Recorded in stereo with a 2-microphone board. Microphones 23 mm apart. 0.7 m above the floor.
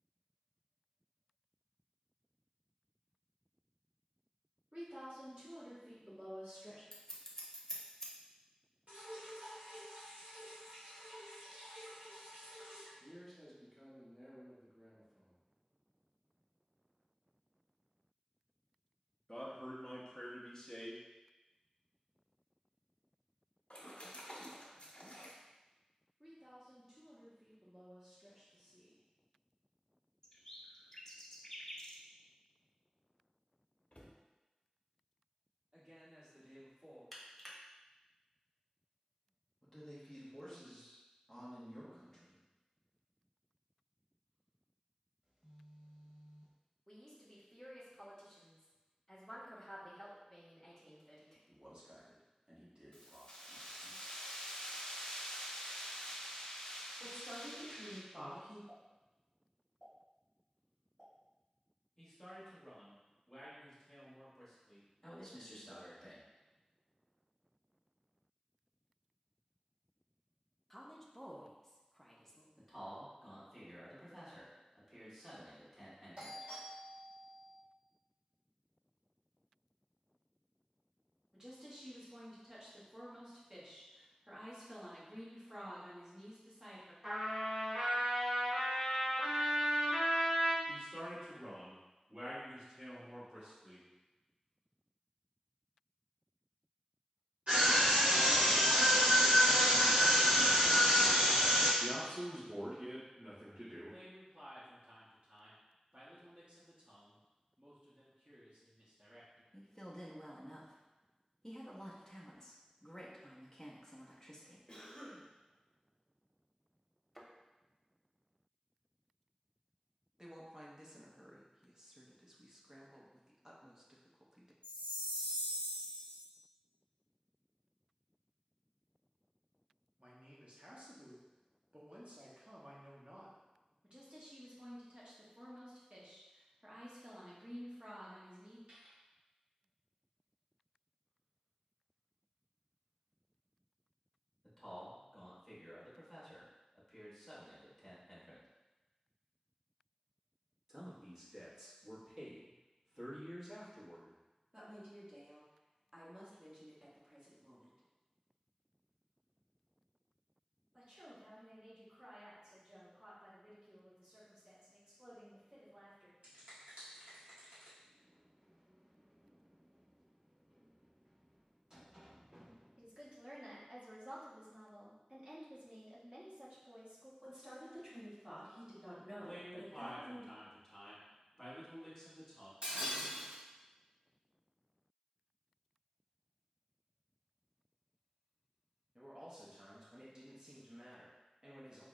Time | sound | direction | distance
4.7 | a woman speaking | 65° right (ahead or behind) | 1.5 m
6.9 | scissors | 20° left (ahead or behind) | 0.7 m
8.9 | dripping | 85° right | 1.3 m
13.0 | a man speaking | 5° right (ahead or behind) | 0.9 m
19.3 | a man speaking | 20° left (ahead or behind) | 0.5 m
23.7 | a splash | 50° left (ahead or behind) | 0.6 m
26.2 | a woman speaking | 25° right (ahead or behind) | 0.7 m
30.2 | a bird | 15° left (ahead or behind) | 0.6 m
33.9 | a cupboard door | 60° left (ahead or behind) | 0.7 m
35.7 | a man speaking | 40° right (ahead or behind) | 1.5 m
37.1 | crushing | centre (ahead or behind) | 0.7 m
39.6 | a man speaking | 15° left (ahead or behind) | 1.0 m
45.2 | a phone buzzing | 40° right (ahead or behind) | 0.7 m
46.9 | a woman speaking | 15° left (ahead or behind) | 0.8 m
51.5 | a man speaking | 35° right (ahead or behind) | 1.0 m
52.9 | keys jangling | 35° left (ahead or behind) | 0.8 m
57.0 | a woman speaking | 35° right (ahead or behind) | 1.5 m
58.7 | a pop | 30° right (ahead or behind) | 1.6 m
62.0 | a man speaking | 15° left (ahead or behind) | 1.1 m
65.0 | a man speaking | 10° left (ahead or behind) | 1.2 m
70.7 | a woman speaking | 10° left (ahead or behind) | 0.5 m
72.6 | a man speaking | 20° right (ahead or behind) | 1.4 m
76.2 | a doorbell | 45° right (ahead or behind) | 2.0 m
81.3 | a woman speaking | 25° right (ahead or behind) | 1.0 m
87.0 | a trumpet | 25° right (ahead or behind) | 1.4 m
90.7 | a man speaking | 45° right (ahead or behind) | 1.3 m
97.5 | a scream | 55° right (ahead or behind) | 1.5 m
101.8 | a man speaking | 50° right (ahead or behind) | 1.7 m
103.9 | a man speaking | 55° right (ahead or behind) | 0.9 m
109.5 | a woman speaking | 10° left (ahead or behind) | 0.6 m
114.7 | a cough | 40° left (ahead or behind) | 0.9 m
117.2 | a thud | centre (ahead or behind) | 0.6 m
120.2 | a woman speaking | 25° right (ahead or behind) | 0.5 m
124.6 | a chime | 60° left (ahead or behind) | 1.0 m
130.0 | a man speaking | 55° right (ahead or behind) | 0.8 m
133.8 | a woman speaking | 45° right (ahead or behind) | 0.9 m
138.7 | a dropped coin | 55° right (ahead or behind) | 2.0 m
144.4 | a man speaking | 20° left (ahead or behind) | 0.8 m
150.7 | a man speaking | 20° right (ahead or behind) | 0.9 m
154.5 | a woman speaking | 35° right (ahead or behind) | 1.1 m
160.7 | a woman speaking | 50° right (ahead or behind) | 1.9 m
166.2 | a finger snap | 60° right (ahead or behind) | 1.5 m
167.8 | a sliding door | 40° right (ahead or behind) | 1.3 m
172.8 | a woman speaking | 50° right (ahead or behind) | 1.1 m
177.2 | a woman speaking | 30° right (ahead or behind) | 1.6 m
179.2 | a man speaking | 10° left (ahead or behind) | 1.3 m
182.6 | breaking glass | 45° right (ahead or behind) | 1.1 m
188.9 | a man speaking | 30° right (ahead or behind) | 0.7 m